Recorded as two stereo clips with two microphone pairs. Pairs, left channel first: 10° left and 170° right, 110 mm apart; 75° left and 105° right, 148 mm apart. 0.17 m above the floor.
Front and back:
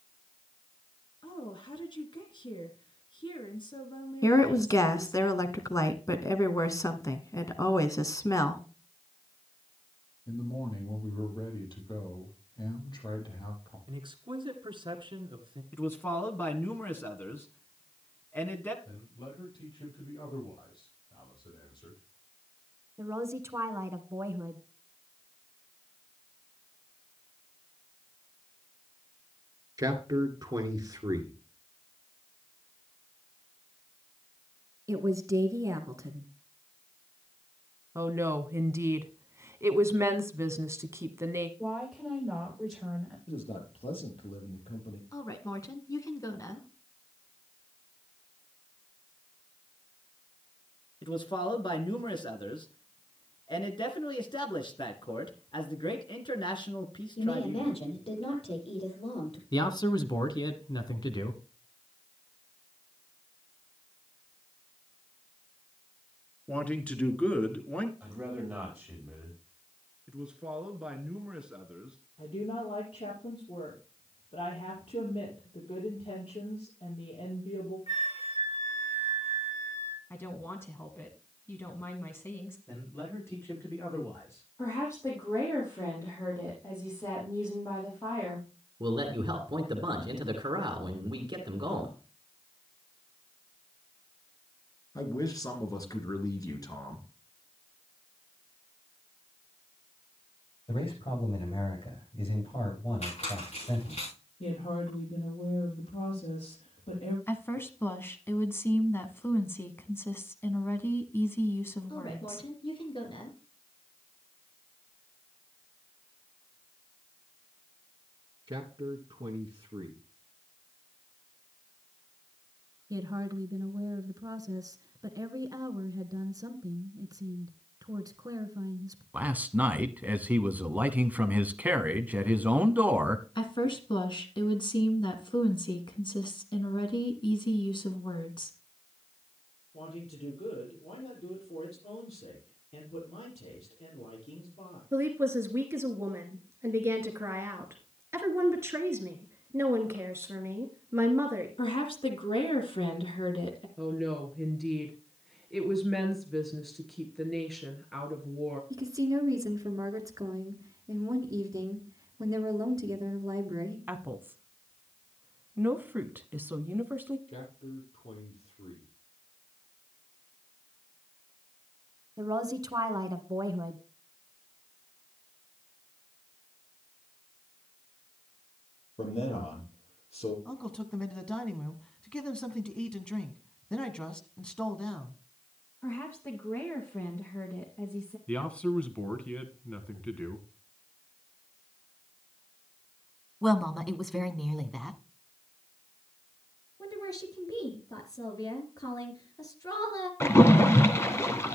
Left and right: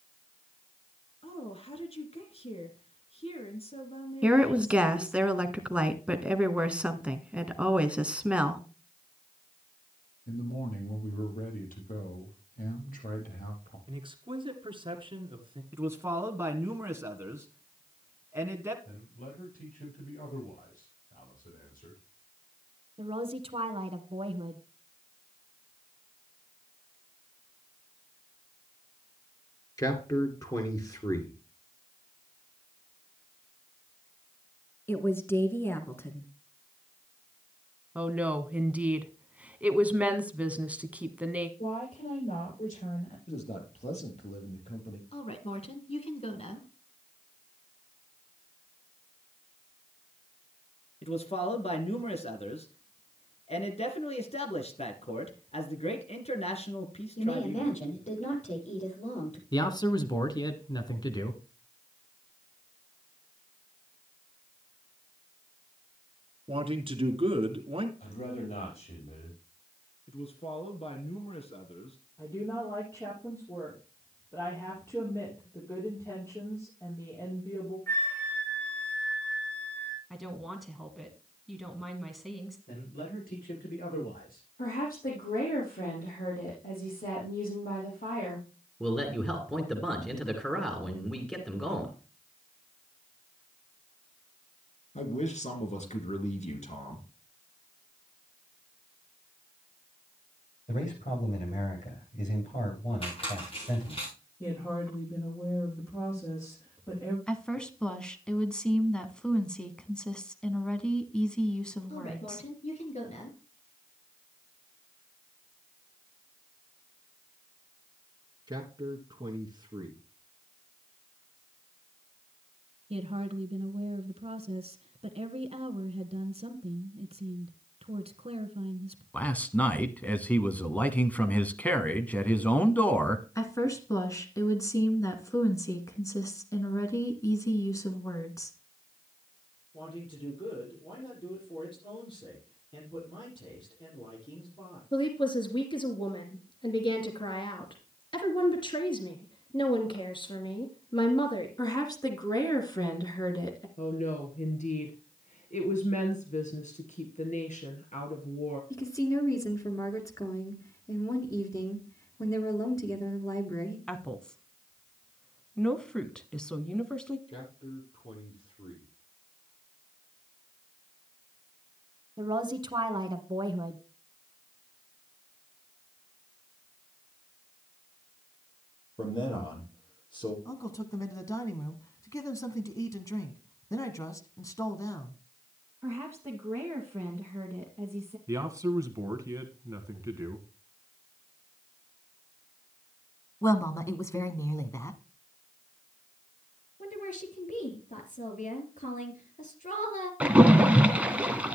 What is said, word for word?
Oh, how did you get here? Here in so lonely a Here it was place? gas, there electric light, but everywhere something, and always a smell. In the morning, when we were ready to go, Ham tried to have An coffee. exquisite perception of things. It was followed by numerous others, and it de- And let her teach him to be otherwise, Alice had answered. The rosy twilight of boyhood. Chapter twenty-three. It was Davy Appleton. Oh no, indeed. It was men's business to keep the naked. Why can I not return? It is not pleasant to live in your company. All right, Morton, you can go now. It was followed by numerous others, and it definitely established that court as the great international peace You may tribunal. imagine it did not take Edith long to... The officer was bored. He had nothing to do. Wanting to do good, why? I'd rather not, she admitted. It was followed by numerous others. I do not like Chaplin's work, but I have to admit the good intentions and the enviable... I don't want to help it. You don't mind my sayings. Then let her teach him to be otherwise. Perhaps the greater friend heard it as he sat musing by the fire. We'll let you help point the bunch into the corral when we get them going. I wish some of us could relieve you, Tom. The race problem in America is in part one of class sentiment. He had hardly been aware of the process, but every... At first blush, it would seem that fluency consists in a ready, easy use of All words. All right, Morton, you can go now. Chapter twenty-three. He had hardly been aware of the process, but every hour had done something, it seemed, towards clarifying his... Last night, as he was alighting from his carriage at his own door... At first blush, it would seem that fluency consists in a ready, easy use of words. Wanting to do good, why not do it for its own sake, and put my taste and likings by? Philippe was as weak as a woman, and began to cry out. Everyone betrays me. No one cares for me. My mother... Perhaps the greater friend heard it. Oh no, indeed. It was men's business to keep the nation out of war. He could see no reason for Margaret's going, and one evening, when they were alone together in the library... Apples. No fruit is so universally... Chapter twenty-three. The rosy twilight of boyhood. From then on, so... Uncle took them into the dining room to give them something to eat and drink. Then I dressed and stole down. Perhaps the greater friend heard it as he said... The officer was bored. He had nothing to do. Well, Mama, it was very nearly that. Wonder where she can be, thought Sylvia, calling, Estralla!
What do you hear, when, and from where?
1.2 s a woman speaking: 40° left, 2.5 m
4.2 s a woman speaking: 30° right, 1.3 m
10.3 s a man speaking: 55° left, 4.5 m
13.9 s a man speaking: 150° right, 2.0 m
15.7 s a man speaking: 50° right, 1.5 m
18.9 s a man speaking: 55° left, 7.5 m
23.0 s a woman speaking: 120° right, 1.5 m
29.8 s a man speaking: 135° left, 2.5 m
34.9 s a woman speaking: 145° left, 1.6 m
38.0 s a woman speaking: 170° right, 1.1 m
41.6 s a woman speaking: 100° left, 8 m
43.3 s a man speaking: 35° left, 4 m
45.1 s a woman speaking: 55° left, 1.9 m
51.0 s a man speaking: 40° left, 2 m
57.2 s a woman speaking: 35° left, 6 m
59.5 s a man speaking: 25° left, 1.5 m
66.5 s a man speaking: 65° right, 1.8 m
68.0 s a man speaking: 105° left, 6 m
70.1 s a man speaking: 110° left, 1.9 m
72.2 s a woman speaking: straight ahead, 4.5 m
77.9 s a flute: 5° right, 4.5 m
80.1 s a woman speaking: 20° right, 1.6 m
82.7 s a man speaking: 75° left, 8.5 m
84.6 s a woman speaking: 70° left, 5.5 m
88.8 s a man speaking: 160° left, 2 m
95.0 s a man speaking: 55° left, 2.5 m
100.7 s a man speaking: 40° left, 9.5 m
103.0 s a squeak: 25° left, 7.5 m
104.4 s a woman speaking: 5° left, 5.5 m
107.3 s a woman speaking: 5° right, 1.2 m
111.9 s a woman speaking: 40° left, 3.5 m
118.5 s a man speaking: 150° right, 1.7 m
122.9 s a woman speaking: 130° right, 1.5 m
129.1 s a man speaking: 140° left, 1.0 m
133.3 s a woman speaking: 15° left, 2 m
139.7 s a man speaking: 20° left, 5 m
144.9 s a woman speaking: 125° left, 2.5 m
151.6 s a woman speaking: 15° left, 2.5 m
153.8 s a woman speaking: 95° left, 2.5 m
158.7 s a woman speaking: 140° left, 2.5 m
163.9 s a woman speaking: 155° left, 1.0 m
167.3 s a man speaking: 25° left, 5 m
172.2 s a woman speaking: 145° right, 1.5 m
179.0 s a man speaking: 20° left, 4.5 m
180.4 s a man speaking: 75° left, 1.3 m
185.8 s a woman speaking: 45° right, 1.9 m
188.3 s a man speaking: 60° right, 1.7 m
193.4 s a woman speaking: 95° left, 1.0 m
196.8 s a woman speaking: 60° left, 3.5 m
200.2 s a splash: 35° right, 1.1 m